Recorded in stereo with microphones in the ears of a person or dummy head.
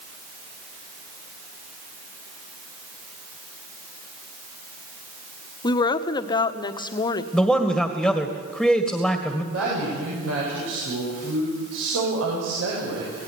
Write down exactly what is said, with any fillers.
We were up and about next morning. The one without the other creates a lack of... That evening, Magic School grew so unsettling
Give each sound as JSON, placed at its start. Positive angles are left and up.
{"t": 5.6, "sound": "a woman speaking", "side_deg": 25, "distance_m": 1.3}
{"t": 7.3, "sound": "a man speaking", "side_deg": -5, "distance_m": 1.9}
{"t": 9.5, "sound": "a woman speaking", "side_deg": -85, "distance_m": 7.5}